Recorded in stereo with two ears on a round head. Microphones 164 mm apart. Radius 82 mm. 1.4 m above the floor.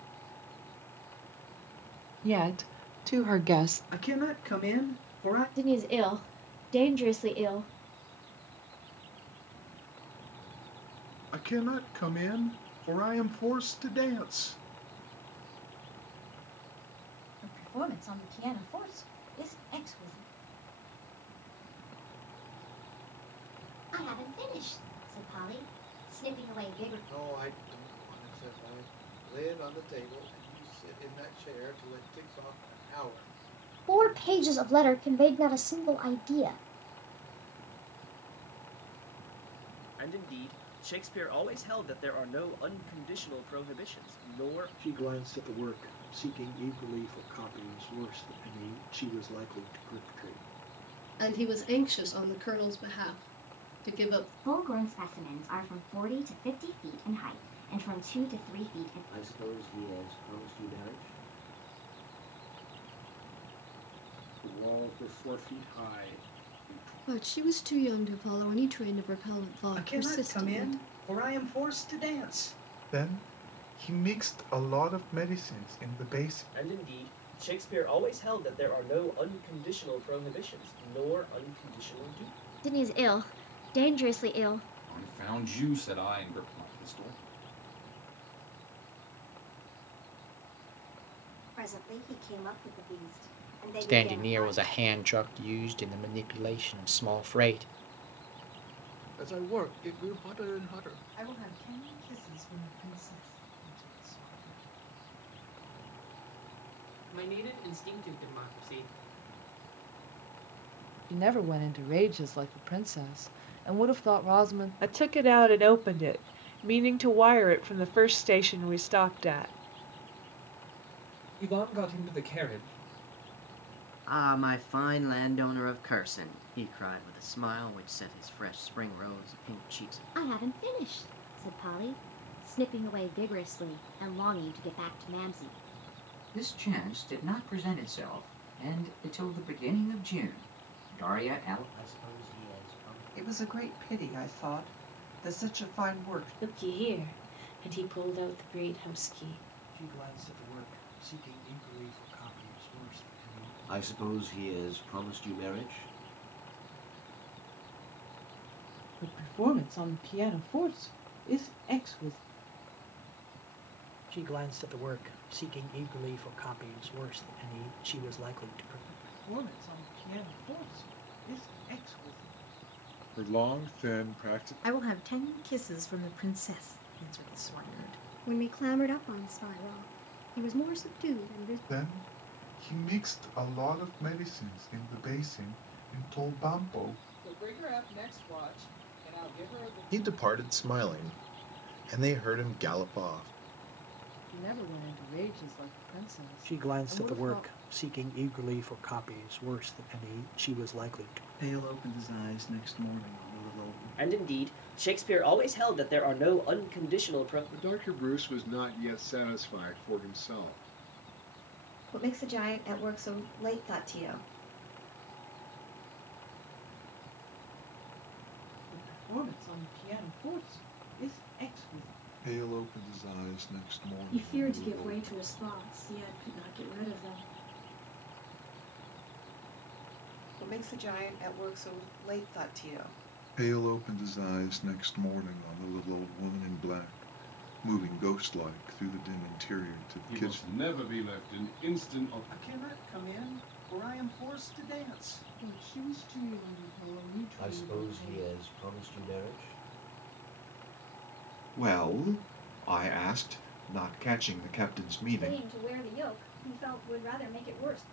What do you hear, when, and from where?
2.2 s a woman speaking: 10° right (ahead or behind), 1.3 m; by 3.8 s 30° right (ahead or behind), 0.5 m
3.9 s a man speaking: 65° left (ahead or behind), 2.5 m
5.6 s a woman speaking: centre (ahead or behind), 2.5 m
11.3 s a man speaking: 75° left (ahead or behind), 1.8 m
17.4 s a woman speaking: 20° left (ahead or behind), 2.5 m
23.9 s a woman speaking: 25° left (ahead or behind), 4 m
27.1 s a man speaking: 40° left (ahead or behind), 4.5 m
33.9 s a woman speaking: 25° right (ahead or behind), 0.6 m
40.0 s a man speaking: 80° left, 1.0 m
44.8 s a man speaking: 60° left (ahead or behind), 2.5 m
51.2 s a woman speaking: 50° left (ahead or behind), 2.5 m
54.5 s a woman speaking: 10° left (ahead or behind), 2.5 m
59.1 s a man speaking: 75° left (ahead or behind), 3 m
64.4 s a man speaking: 85° left, 2.5 m
67.1 s a woman speaking: 65° left (ahead or behind), 0.9 m
69.8 s a man speaking: 40° left (ahead or behind), 7.5 m
72.9 s a man speaking: 10° left (ahead or behind), 1.8 m
76.5 s a man speaking: 40° left (ahead or behind), 6.5 m
82.6 s a woman speaking: 55° left (ahead or behind), 0.6 m
84.9 s a man speaking: 50° left (ahead or behind), 2.5 m
91.6 s a woman speaking: 15° left (ahead or behind), 5 m
93.8 s a man speaking: 40° right (ahead or behind), 0.6 m
99.2 s a man speaking: centre (ahead or behind), 1.3 m
101.2 s a woman speaking: 20° left (ahead or behind), 6 m
107.1 s a man speaking: 70° left (ahead or behind), 3.5 m
111.1 s a woman speaking: 50° right (ahead or behind), 0.6 m
114.8 s a woman speaking: 35° right (ahead or behind), 0.6 m
121.4 s a man speaking: 10° left (ahead or behind), 5.5 m
124.1 s a man speaking: 80° left, 0.7 m
130.2 s a woman speaking: 60° left (ahead or behind), 0.6 m
136.3 s a man speaking: 20° left (ahead or behind), 6.5 m
141.7 s a man speaking: 35° left (ahead or behind), 7.5 m
143.2 s a woman speaking: 15° left (ahead or behind), 3 m
146.4 s a woman speaking: 35° left (ahead or behind), 2 m
149.7 s a man speaking: 20° left (ahead or behind), 6 m
153.7 s a man speaking: 10° left (ahead or behind), 2.5 m
159.0 s a woman speaking: 25° left (ahead or behind), 0.8 m
164.1 s a man speaking: 5° right (ahead or behind), 1.1 m
168.9 s a woman speaking: 65° left (ahead or behind), 1.7 m
173.2 s a man speaking: 55° left (ahead or behind), 0.9 m
174.6 s a woman speaking: 70° left (ahead or behind), 1.2 m
178.3 s a woman speaking: 50° left (ahead or behind), 1.0 m
181.7 s a man speaking: 30° left (ahead or behind), 4 m
187.2 s a woman speaking: 35° left (ahead or behind), 4 m
189.9 s a man speaking: 20° right (ahead or behind), 0.9 m
194.3 s a woman speaking: 60° left (ahead or behind), 1.1 m
196.4 s a man speaking: 15° right (ahead or behind), 0.7 m
201.4 s a man speaking: 70° left (ahead or behind), 1.8 m
204.0 s a man speaking: 45° left (ahead or behind), 1.3 m
207.5 s a man speaking: 70° left (ahead or behind), 1.6 m
211.9 s a woman speaking: 35° left (ahead or behind), 2.5 m
218.7 s a woman speaking: 70° left (ahead or behind), 3.5 m
222.2 s a man speaking: 35° left (ahead or behind), 1.4 m
224.1 s a woman speaking: 10° left (ahead or behind), 4 m
230.4 s a woman speaking: 40° left (ahead or behind), 2.5 m
233.4 s a man speaking: 60° left (ahead or behind), 1.1 m
240.1 s a man speaking: 25° left (ahead or behind), 4 m
242.3 s a man speaking: 20° left (ahead or behind), 4 m
245.4 s a woman speaking: 75° left (ahead or behind), 1.5 m
247.4 s a man speaking: 45° left (ahead or behind), 6 m
251.6 s a man speaking: 40° left (ahead or behind), 1.8 m
255.2 s a woman speaking: 45° left (ahead or behind), 2.5 m